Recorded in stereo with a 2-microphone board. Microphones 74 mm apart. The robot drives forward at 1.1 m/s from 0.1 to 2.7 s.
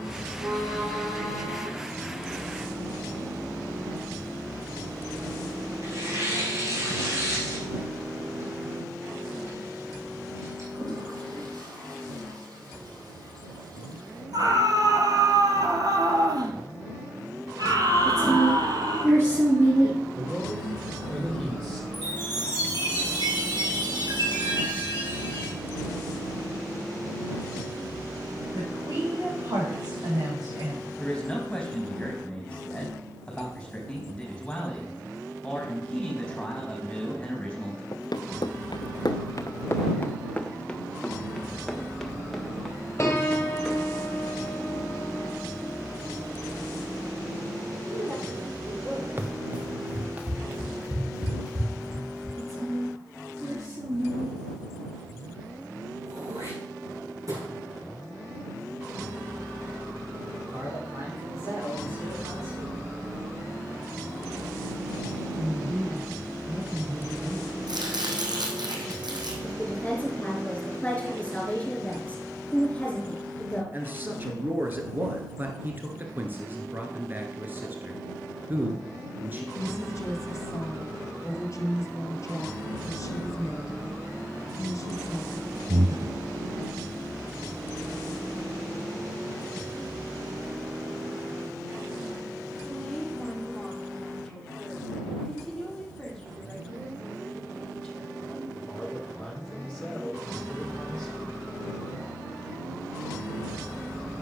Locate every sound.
0.4 s a violin: 60° right (ahead or behind), 5 m; by 1.7 s 70° right (ahead or behind), 4.5 m
5.8 s tearing paper: 45° right (ahead or behind), 5.5 m
10.7 s a toilet flushing: 60° right (ahead or behind), 3.5 m
14.3 s a scream: 60° right (ahead or behind), 2 m
18.1 s a woman speaking: 40° right (ahead or behind), 4 m
20.1 s a man speaking: 5° left (ahead or behind), 4 m
21.9 s a chime: 70° right (ahead or behind), 4.5 m
28.5 s a woman speaking: 60° right (ahead or behind), 7 m
31.0 s a man speaking: 10° left (ahead or behind), 4.5 m
37.9 s running footsteps: 60° left (ahead or behind), 0.7 m; by 44.0 s centre (ahead or behind), 3 m
43.0 s a piano: 35° left (ahead or behind), 2 m
47.8 s a woman speaking: 30° right (ahead or behind), 5.5 m
49.2 s running footsteps: 30° right (ahead or behind), 1.7 m; by 52.3 s 15° right (ahead or behind), 4 m
52.4 s a woman speaking: 45° right (ahead or behind), 6 m
56.1 s throat clearing: 50° right (ahead or behind), 7 m
60.4 s a man speaking: 45° right (ahead or behind), 7.5 m
65.4 s a man speaking: centre (ahead or behind), 1.7 m
67.7 s chopping: 75° right (ahead or behind), 2.5 m
69.4 s a woman speaking: 20° left (ahead or behind), 4.5 m
73.7 s a man speaking: 30° right (ahead or behind), 1.9 m
75.4 s a man speaking: 25° right (ahead or behind), 1.4 m
79.5 s a woman speaking: 45° left (ahead or behind), 1.8 m
85.7 s breathing: 55° right (ahead or behind), 0.8 m
92.6 s a woman speaking: 5° left (ahead or behind), 3.5 m
98.5 s a man speaking: 5° left (ahead or behind), 4 m